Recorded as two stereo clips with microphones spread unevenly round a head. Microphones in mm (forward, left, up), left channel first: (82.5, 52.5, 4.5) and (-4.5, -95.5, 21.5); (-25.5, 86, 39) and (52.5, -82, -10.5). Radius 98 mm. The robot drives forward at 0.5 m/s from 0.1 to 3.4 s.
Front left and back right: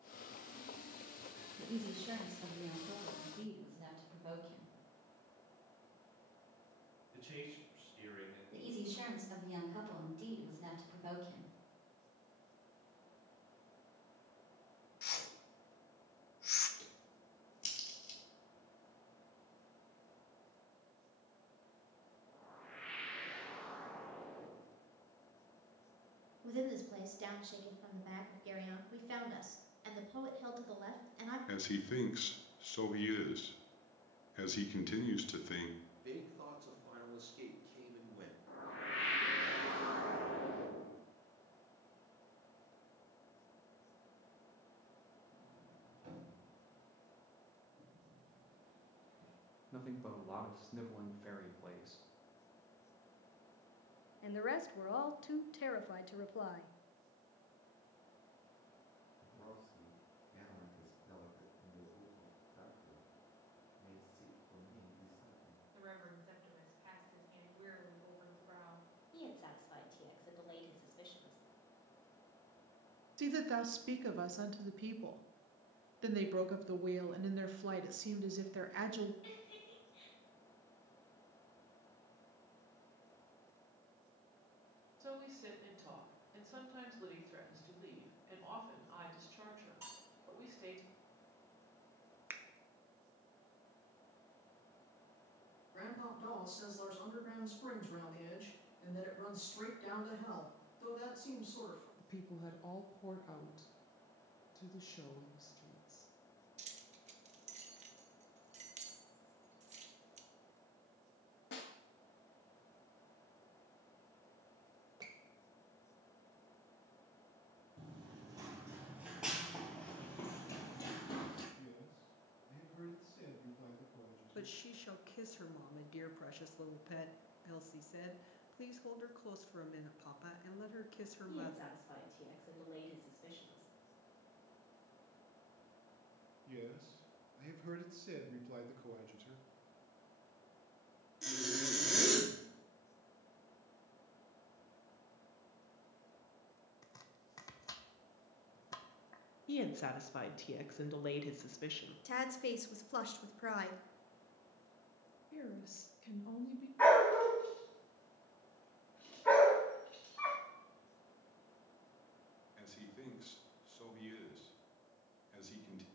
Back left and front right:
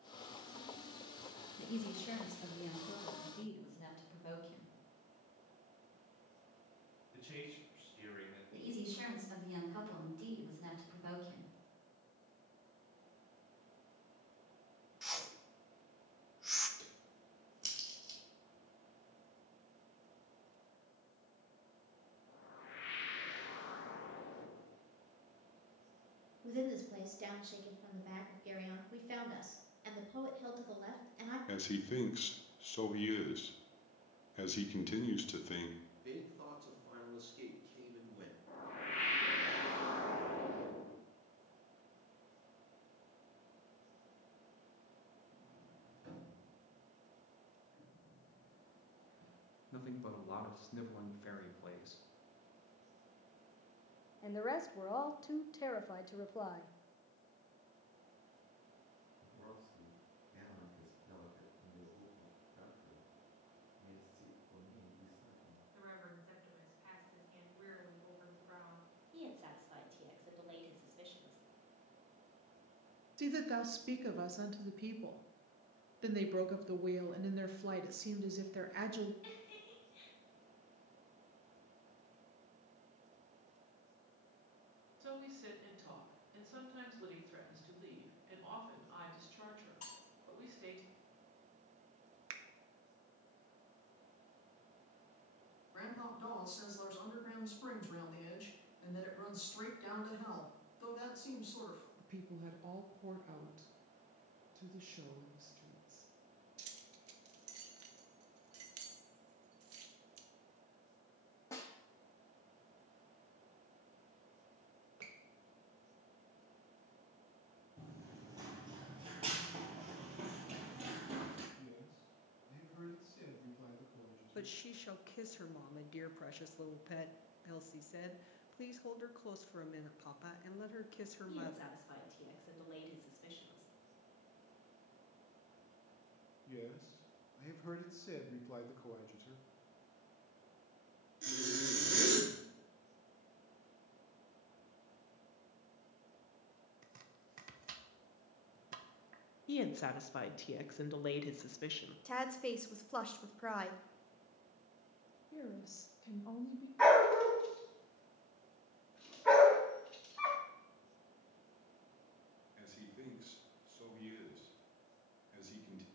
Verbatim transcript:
The easy assurance of the young girl indeed was enough to provoke him. The chase steering and... The easy assurance of the young couple indeed was enough to provoke him. Within this place, downshaken from the back of Geryon, we found us, and the poet held to the left, and I... As he thinks, so he is. As he continues to think... Vague thoughts of final escape came and went. Nothing but a lot of sniveling fairy plays. And the rest were all too terrified to reply. The Reverend Septimus passed his hand wearily over his brow. He had satisfied T X and delayed his suspicions. See that thou speak of us unto the people. Then they broke up the wheel, and in their flight it seemed as if their agile... So we sit and talk, and sometimes Liddy threatens to leave, and often I discharge her. But we stay... Grandpop Doll says there's underground springs around the edge, and that it runs straight down to hell, though that seems sort of... The people had all poured out to the show in the streets. But she shall kiss her mama, dear precious little pet, Elsie said. Please hold her close for a minute, Papa, and let her kiss her he mother. He had satisfied T X and delayed his suspicions. Yes, I have heard it said, replied the coadjutor. He had satisfied T X and delayed his suspicion. Tad's face was flushed with pride. Heroes can only be... As he thinks, so he is. As he continues.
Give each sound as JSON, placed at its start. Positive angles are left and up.
{"t": 1.6, "sound": "a woman speaking", "azimuth_deg": 170, "distance_m": 0.9}
{"t": 7.1, "sound": "a man speaking", "azimuth_deg": -150, "distance_m": 3.5}
{"t": 8.5, "sound": "a woman speaking", "azimuth_deg": -70, "distance_m": 3.5}
{"t": 15.0, "sound": "a whoosh", "azimuth_deg": 25, "distance_m": 0.5}
{"t": 16.8, "sound": "a crack", "azimuth_deg": 10, "distance_m": 1.7}
{"t": 22.3, "sound": "a whoosh", "azimuth_deg": 140, "distance_m": 0.6}
{"t": 26.4, "sound": "a woman speaking", "azimuth_deg": -115, "distance_m": 1.6}
{"t": 31.5, "sound": "a man speaking", "azimuth_deg": 55, "distance_m": 0.7}
{"t": 36.0, "sound": "a man speaking", "azimuth_deg": -95, "distance_m": 1.6}
{"t": 38.5, "sound": "a whoosh", "azimuth_deg": 80, "distance_m": 1.2}
{"t": 45.3, "sound": "a sliding door", "azimuth_deg": -100, "distance_m": 1.6}
{"t": 49.7, "sound": "a man speaking", "azimuth_deg": 150, "distance_m": 1.1}
{"t": 54.2, "sound": "a woman speaking", "azimuth_deg": 45, "distance_m": 0.5}
{"t": 59.2, "sound": "a man speaking", "azimuth_deg": -10, "distance_m": 3.0}
{"t": 65.7, "sound": "a woman speaking", "azimuth_deg": -60, "distance_m": 4.5}
{"t": 69.1, "sound": "a woman speaking", "azimuth_deg": -5, "distance_m": 1.8}
{"t": 73.2, "sound": "a woman speaking", "azimuth_deg": -110, "distance_m": 0.8}
{"t": 79.2, "sound": "a giggle", "azimuth_deg": 125, "distance_m": 2.5}
{"t": 85.0, "sound": "a woman speaking", "azimuth_deg": -50, "distance_m": 3.0}
{"t": 89.8, "sound": "cutlery clinking", "azimuth_deg": 165, "distance_m": 2.0}
{"t": 92.3, "sound": "a finger snap", "azimuth_deg": -45, "distance_m": 0.7}
{"t": 95.7, "sound": "a woman speaking", "azimuth_deg": 110, "distance_m": 2.5}
{"t": 102.0, "sound": "a woman speaking", "azimuth_deg": -10, "distance_m": 0.6}
{"t": 106.6, "sound": "keys jangling", "azimuth_deg": -85, "distance_m": 0.8}
{"t": 111.5, "sound": "a snare drum", "azimuth_deg": 50, "distance_m": 1.0}
{"t": 115.0, "sound": "a squeak", "azimuth_deg": -55, "distance_m": 1.0}
{"t": 117.8, "sound": "running footsteps", "azimuth_deg": -155, "distance_m": 1.6}
{"t": 121.5, "sound": "a man speaking", "azimuth_deg": 110, "distance_m": 2.0}
{"t": 124.3, "sound": "a woman speaking", "azimuth_deg": 85, "distance_m": 0.5}
{"t": 131.3, "sound": "a woman speaking", "azimuth_deg": 135, "distance_m": 1.7}
{"t": 136.5, "sound": "a man speaking", "azimuth_deg": -165, "distance_m": 0.9}
{"t": 141.2, "sound": "a zipper", "azimuth_deg": -35, "distance_m": 1.5}
{"t": 146.8, "sound": "chopping", "azimuth_deg": -10, "distance_m": 0.5}
{"t": 149.5, "sound": "a woman speaking", "azimuth_deg": 75, "distance_m": 0.5}
{"t": 152.1, "sound": "a woman speaking", "azimuth_deg": 30, "distance_m": 0.6}
{"t": 155.3, "sound": "a woman speaking", "azimuth_deg": 35, "distance_m": 0.9}
{"t": 156.8, "sound": "a dog barking", "azimuth_deg": 145, "distance_m": 0.8}
{"t": 162.6, "sound": "a man speaking", "azimuth_deg": -25, "distance_m": 1.8}